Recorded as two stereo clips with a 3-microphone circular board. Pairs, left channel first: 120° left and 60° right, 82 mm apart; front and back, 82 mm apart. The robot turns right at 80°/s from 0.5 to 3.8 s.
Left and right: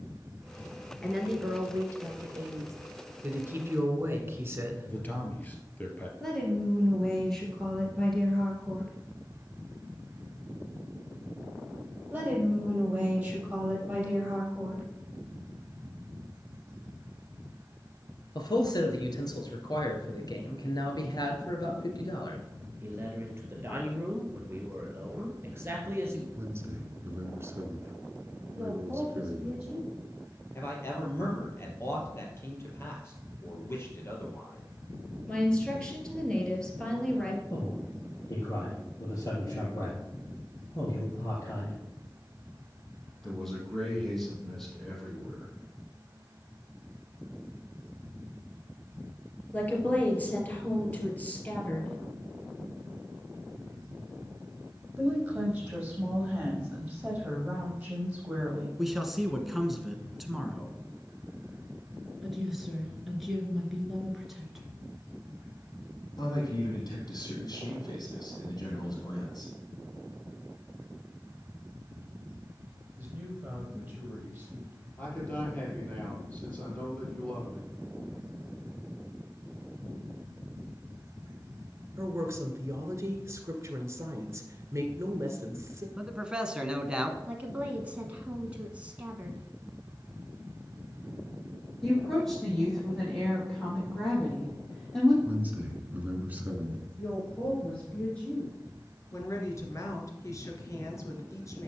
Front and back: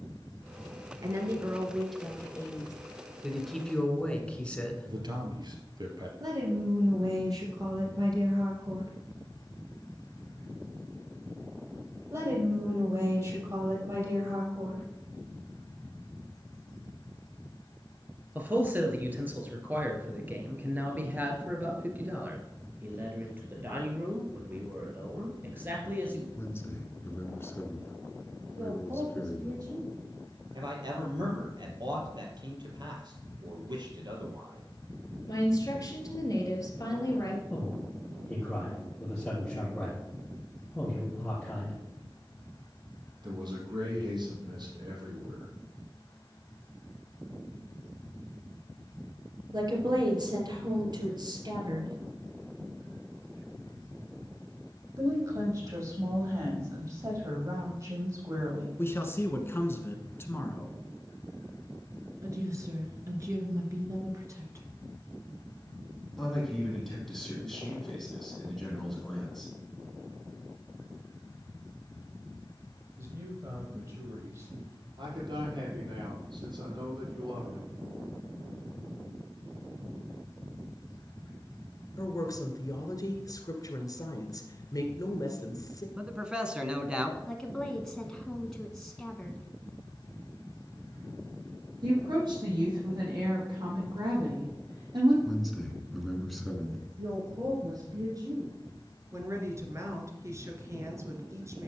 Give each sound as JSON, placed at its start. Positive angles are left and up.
{"t": 1.0, "sound": "a woman speaking", "azimuth_deg": -160, "distance_m": 2.0}
{"t": 3.2, "sound": "a man speaking", "azimuth_deg": -110, "distance_m": 1.9}
{"t": 4.8, "sound": "a man speaking", "azimuth_deg": -175, "distance_m": 2.0}
{"t": 6.2, "sound": "a woman speaking", "azimuth_deg": -155, "distance_m": 2.5}
{"t": 12.1, "sound": "a woman speaking", "azimuth_deg": -135, "distance_m": 4.5}
{"t": 18.4, "sound": "a man speaking", "azimuth_deg": 120, "distance_m": 2.0}
{"t": 22.8, "sound": "a man speaking", "azimuth_deg": -120, "distance_m": 3.5}
{"t": 26.4, "sound": "a man speaking", "azimuth_deg": -35, "distance_m": 1.6}
{"t": 28.5, "sound": "a woman speaking", "azimuth_deg": -140, "distance_m": 6.5}
{"t": 30.6, "sound": "a man speaking", "azimuth_deg": 175, "distance_m": 3.0}
{"t": 35.3, "sound": "a woman speaking", "azimuth_deg": 40, "distance_m": 2.5}
{"t": 37.5, "sound": "a man speaking", "azimuth_deg": 80, "distance_m": 3.5}
{"t": 43.2, "sound": "a man speaking", "azimuth_deg": -155, "distance_m": 4.5}
{"t": 49.5, "sound": "a woman speaking", "azimuth_deg": -175, "distance_m": 3.0}
{"t": 55.0, "sound": "a woman speaking", "azimuth_deg": -135, "distance_m": 5.5}
{"t": 58.8, "sound": "a man speaking", "azimuth_deg": 25, "distance_m": 1.4}
{"t": 62.2, "sound": "a woman speaking", "azimuth_deg": -150, "distance_m": 2.5}
{"t": 66.2, "sound": "a man speaking", "azimuth_deg": 85, "distance_m": 4.0}
{"t": 73.0, "sound": "a man speaking", "azimuth_deg": -130, "distance_m": 4.5}
{"t": 75.0, "sound": "a man speaking", "azimuth_deg": -170, "distance_m": 4.5}
{"t": 82.0, "sound": "a woman speaking", "azimuth_deg": -20, "distance_m": 1.6}
{"t": 86.0, "sound": "a man speaking", "azimuth_deg": -120, "distance_m": 1.0}
{"t": 87.3, "sound": "a woman speaking", "azimuth_deg": -70, "distance_m": 1.1}
{"t": 91.8, "sound": "a woman speaking", "azimuth_deg": -155, "distance_m": 6.0}
{"t": 95.2, "sound": "a man speaking", "azimuth_deg": -90, "distance_m": 1.8}
{"t": 97.0, "sound": "a woman speaking", "azimuth_deg": -175, "distance_m": 2.5}
{"t": 99.1, "sound": "a woman speaking", "azimuth_deg": 150, "distance_m": 2.0}